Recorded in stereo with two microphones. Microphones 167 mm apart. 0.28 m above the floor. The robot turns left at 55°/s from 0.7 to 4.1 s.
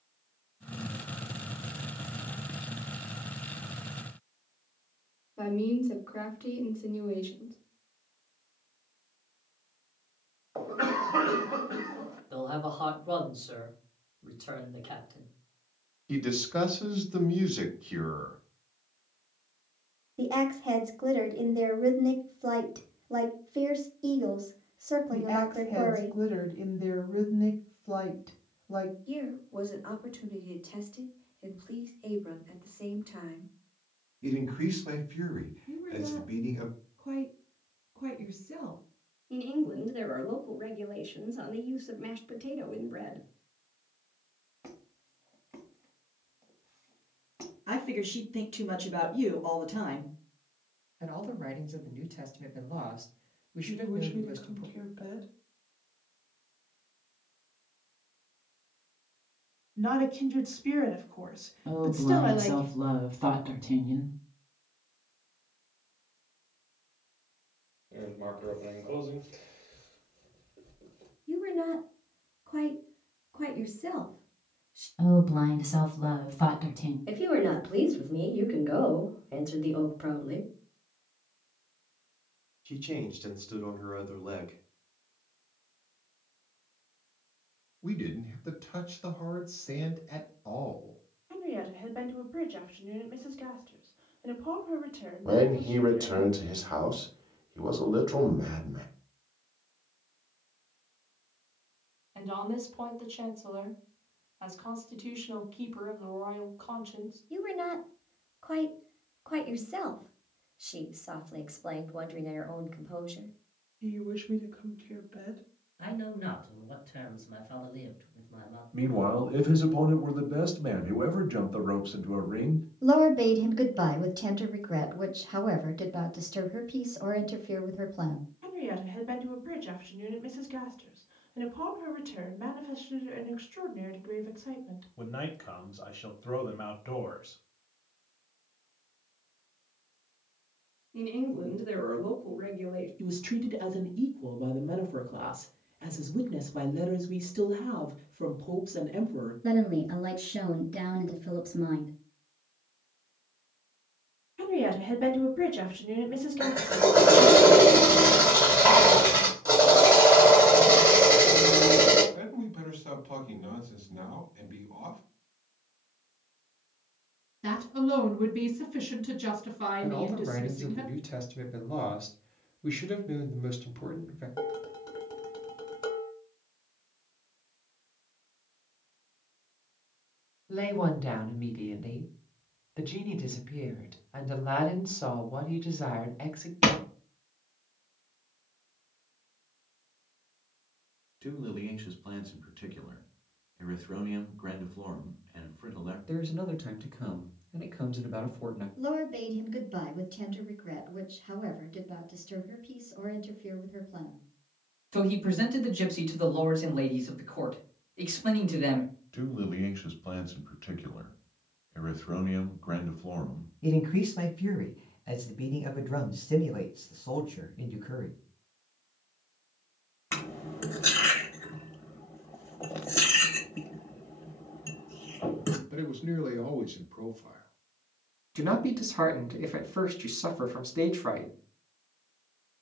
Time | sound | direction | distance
5.4 | a woman speaking | 10° left (ahead or behind) | 1.2 m
10.6 | a cough | 20° right (ahead or behind) | 0.9 m
12.3 | a man speaking | 25° right (ahead or behind) | 1.7 m
16.1 | a man speaking | 5° right (ahead or behind) | 1.0 m
20.2 | a woman speaking | 25° right (ahead or behind) | 1.0 m
25.1 | a woman speaking | 15° left (ahead or behind) | 1.6 m
29.1 | a woman speaking | 10° right (ahead or behind) | 1.3 m
34.2 | a man speaking | 50° right (ahead or behind) | 1.7 m
35.7 | a woman speaking | 60° right (ahead or behind) | 3 m
39.3 | a woman speaking | 45° right (ahead or behind) | 1.7 m
44.6 | a squeak | 20° right (ahead or behind) | 1.4 m
47.7 | a man speaking | 45° right (ahead or behind) | 3 m
51.0 | a man speaking | 55° right (ahead or behind) | 1.7 m
53.7 | a woman speaking | 20° right (ahead or behind) | 1.3 m
59.8 | a woman speaking | 45° right (ahead or behind) | 2 m
61.6 | a woman speaking | 30° right (ahead or behind) | 2 m
67.9 | writing | 50° right (ahead or behind) | 2.5 m
71.3 | a woman speaking | 55° right (ahead or behind) | 2.5 m
75.0 | a woman speaking | 15° left (ahead or behind) | 1.7 m
77.1 | a woman speaking | 5° right (ahead or behind) | 1.2 m
82.7 | a man speaking | 10° right (ahead or behind) | 1.2 m
87.8 | a man speaking | 15° left (ahead or behind) | 1.6 m
91.3 | a woman speaking | 10° right (ahead or behind) | 1.3 m
95.2 | a man speaking | 25° right (ahead or behind) | 1.3 m
102.2 | a woman speaking | 40° right (ahead or behind) | 1.6 m
107.3 | a woman speaking | 5° right (ahead or behind) | 1.0 m
113.8 | a woman speaking | 55° right (ahead or behind) | 2 m
115.8 | a man speaking | 60° right (ahead or behind) | 3 m
118.7 | a man speaking | 30° right (ahead or behind) | 1.0 m
122.8 | a woman speaking | 25° right (ahead or behind) | 1.1 m
128.4 | a woman speaking | 40° right (ahead or behind) | 2.5 m
135.0 | a man speaking | 20° left (ahead or behind) | 1.3 m
140.9 | a woman speaking | 50° right (ahead or behind) | 2.5 m
143.0 | a woman speaking | 60° right (ahead or behind) | 3 m
149.4 | a woman speaking | 60° right (ahead or behind) | 3 m
154.4 | a woman speaking | 60° right (ahead or behind) | 2 m
156.4 | a drill | 15° right (ahead or behind) | 1.3 m
162.1 | a man speaking | 50° right (ahead or behind) | 1.4 m
167.4 | a woman speaking | 45° right (ahead or behind) | 3.5 m
169.8 | a man speaking | 5° left (ahead or behind) | 1.7 m
174.4 | dishes clattering | 25° left (ahead or behind) | 1.1 m
180.5 | a woman speaking | 10° left (ahead or behind) | 1.2 m
186.6 | a pop | 45° right (ahead or behind) | 2 m
191.2 | a man speaking | 30° right (ahead or behind) | 1.7 m
196.1 | a man speaking | 10° right (ahead or behind) | 1.0 m
198.8 | a woman speaking | 60° right (ahead or behind) | 1.8 m
204.9 | a man speaking | 50° right (ahead or behind) | 2.5 m
209.1 | a man speaking | 20° left (ahead or behind) | 1.0 m
213.6 | a man speaking | 30° left (ahead or behind) | 1.4 m
220.1 | cutlery clinking | 15° left (ahead or behind) | 0.8 m
225.7 | a man speaking | 50° right (ahead or behind) | 1.7 m
228.3 | a man speaking | 25° right (ahead or behind) | 1.9 m